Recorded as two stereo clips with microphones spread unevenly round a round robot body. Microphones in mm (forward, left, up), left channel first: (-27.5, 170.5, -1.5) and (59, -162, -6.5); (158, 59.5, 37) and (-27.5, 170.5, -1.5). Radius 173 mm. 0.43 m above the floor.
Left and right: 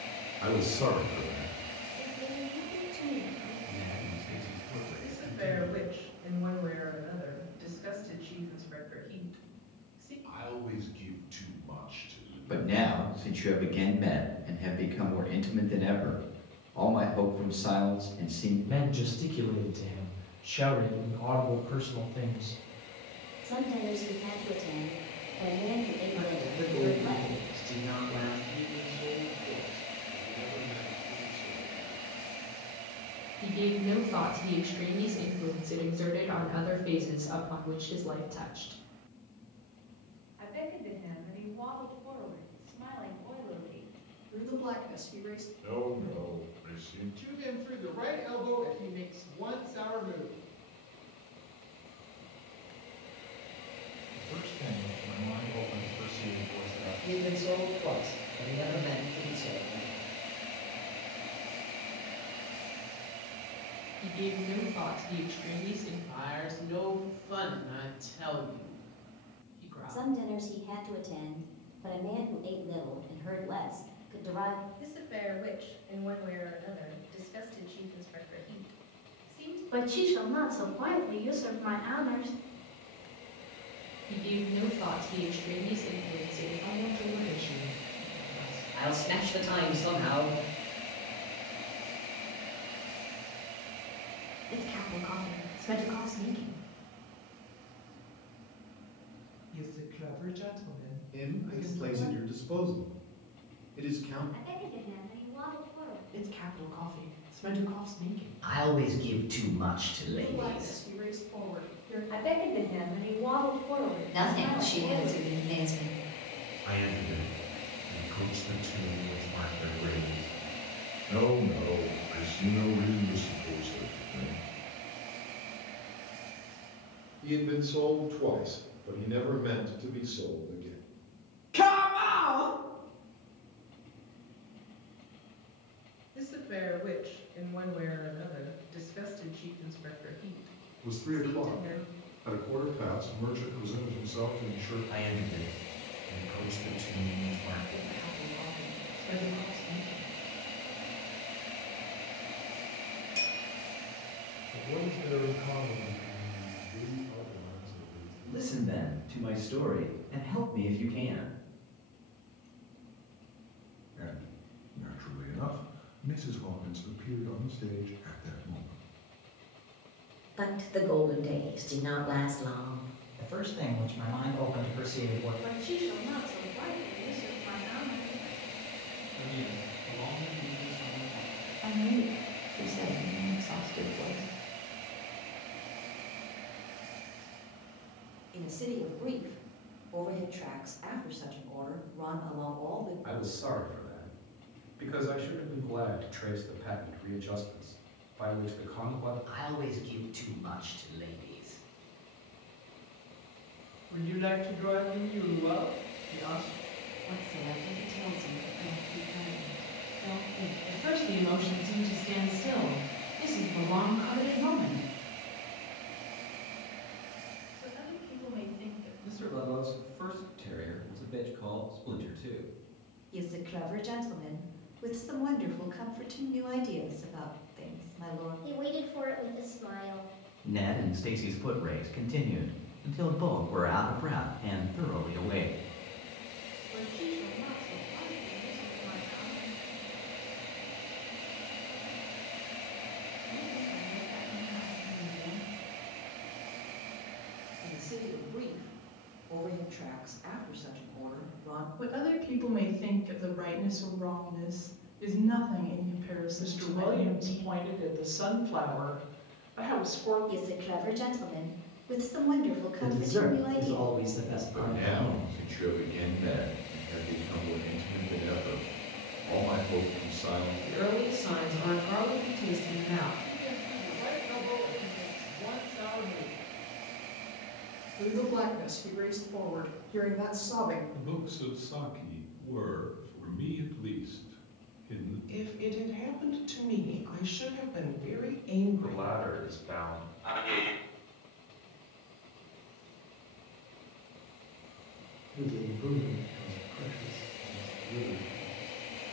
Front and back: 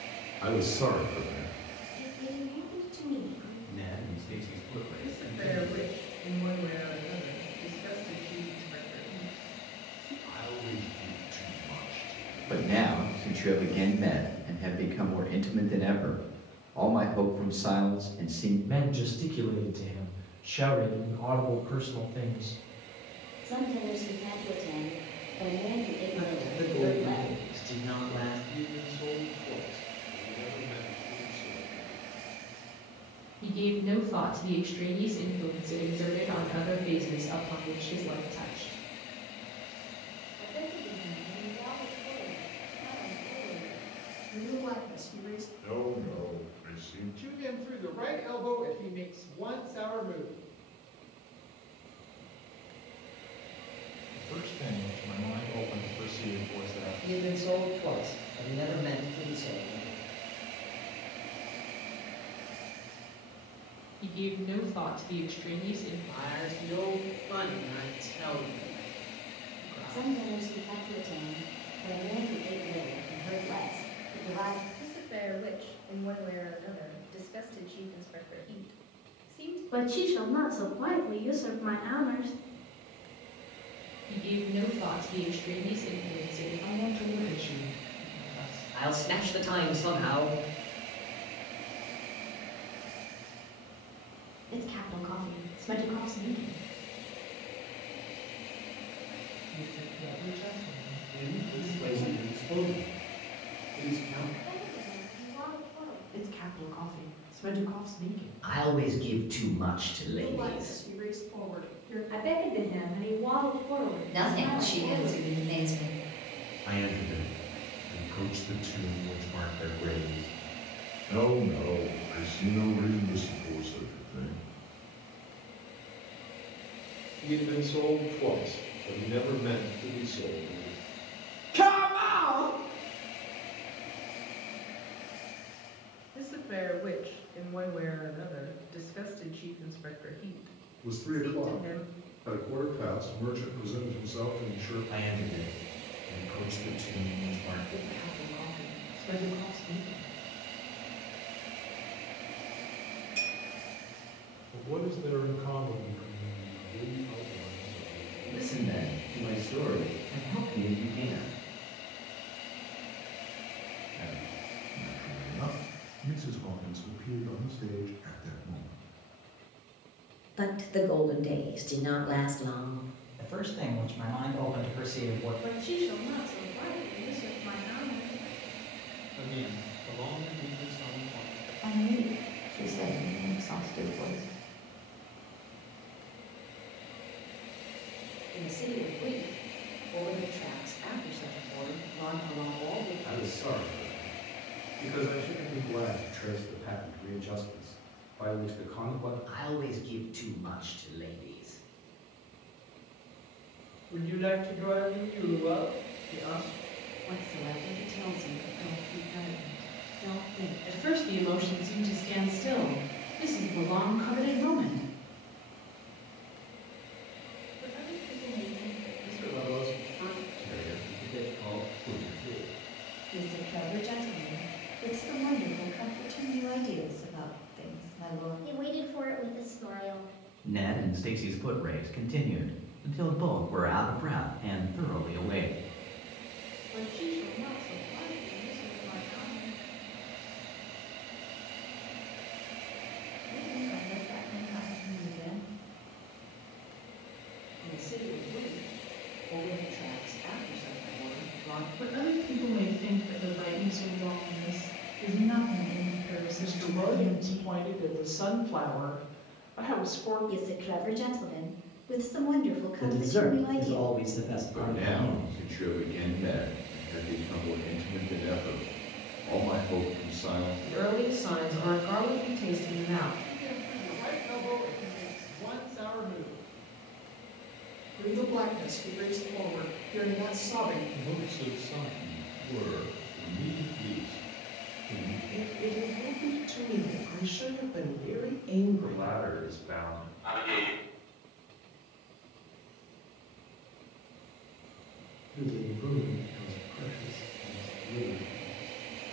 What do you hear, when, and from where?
0.4 s a man speaking: 80° right, 0.8 m; by 1.5 s 100° left, 1.1 m
1.9 s a woman speaking: 150° right, 1.7 m
3.6 s a man speaking: 70° right, 1.3 m
5.0 s a woman speaking: 115° right, 1.8 m
10.2 s a man speaking: 10° right, 1.0 m
12.5 s a man speaking: 130° left, 1.0 m
18.7 s a man speaking: 140° left, 1.2 m
23.4 s a woman speaking: 130° right, 1.9 m
26.1 s a woman speaking: 25° right, 1.0 m
28.5 s a man speaking: 40° right, 0.8 m
33.4 s a woman speaking: 150° right, 1.0 m
40.4 s a woman speaking: 110° right, 2.0 m
44.3 s a woman speaking: 105° right, 1.8 m
45.6 s a man speaking: 15° right, 0.9 m
47.2 s a woman speaking: 120° right, 1.5 m
54.1 s a man speaking: 45° left, 0.8 m
57.0 s a man speaking: 155° right, 2.0 m
64.0 s a woman speaking: 40° left, 1.0 m
66.1 s a woman speaking: 50° left, 1.4 m
69.9 s a woman speaking: 145° right, 1.0 m
74.8 s a woman speaking: 100° left, 1.3 m
79.7 s a woman speaking: 100° right, 1.6 m
84.1 s a woman speaking: 165° left, 0.9 m
86.6 s a woman speaking: 60° right, 0.9 m
88.7 s a man speaking: 5° right, 1.1 m
94.5 s a woman speaking: 165° right, 1.0 m
99.5 s a woman speaking: 30° left, 1.7 m
101.1 s a man speaking: 160° right, 1.1 m
104.3 s a woman speaking: 70° right, 1.7 m
106.1 s a woman speaking: 105° right, 0.9 m
108.4 s a man speaking: 90° right, 1.5 m
110.0 s a woman speaking: 140° right, 1.4 m
112.1 s a woman speaking: straight behind, 1.4 m
114.1 s a woman speaking: 135° left, 1.5 m
116.7 s a man speaking: 80° right, 1.3 m
121.1 s a man speaking: 140° right, 1.4 m
127.2 s a man speaking: 40° right, 1.0 m
131.5 s a shout: 150° left, 0.8 m
136.2 s a woman speaking: 60° left, 0.9 m
140.8 s a man speaking: 135° right, 1.9 m
144.9 s a man speaking: 110° left, 1.8 m
147.7 s a woman speaking: 110° left, 1.6 m
153.2 s a bell: 155° right, 0.8 m
154.5 s a man speaking: 75° left, 1.4 m
158.2 s a man speaking: 140° right, 1.1 m
164.0 s a man speaking: 160° left, 0.8 m
170.4 s a woman speaking: 20° left, 0.9 m
173.2 s a man speaking: 150° right, 1.4 m
175.4 s a woman speaking: 15° left, 1.5 m
179.2 s a man speaking: 90° left, 1.3 m
181.6 s a woman speaking: 110° right, 0.7 m
188.3 s a woman speaking: 15° right, 0.9 m
193.0 s a man speaking: 110° right, 1.9 m
199.3 s a man speaking: 60° right, 1.3 m
203.9 s a woman speaking: 75° right, 1.4 m
207.1 s a woman speaking: 65° left, 1.2 m
210.7 s a woman speaking: 10° right, 1.5 m
217.6 s a woman speaking: 85° left, 1.6 m
219.0 s a man speaking: 5° right, 1.2 m
223.1 s a woman speaking: 15° left, 1.0 m
228.4 s a woman speaking: 130° right, 0.8 m
230.4 s a man speaking: 175° left, 0.7 m
236.7 s a woman speaking: 155° right, 1.2 m
243.3 s a woman speaking: 80° left, 1.3 m
247.6 s a woman speaking: 40° right, 0.9 m
251.8 s a woman speaking: 155° right, 2.0 m
256.4 s a woman speaking: 100° right, 0.9 m
260.3 s a woman speaking: 75° right, 0.9 m
262.8 s a man speaking: 20° right, 1.1 m
264.5 s a man speaking: 90° right, 1.1 m
270.6 s a woman speaking: 60° left, 1.6 m
273.2 s a woman speaking: 135° right, 1.1 m
278.0 s a woman speaking: 175° left, 1.1 m
280.9 s a man speaking: 135° left, 1.2 m
285.3 s a woman speaking: 105° left, 1.8 m
288.8 s a man speaking: 160° right, 1.9 m
290.2 s a man speaking: 155° right, 1.6 m
295.3 s a man speaking: 25° left, 1.4 m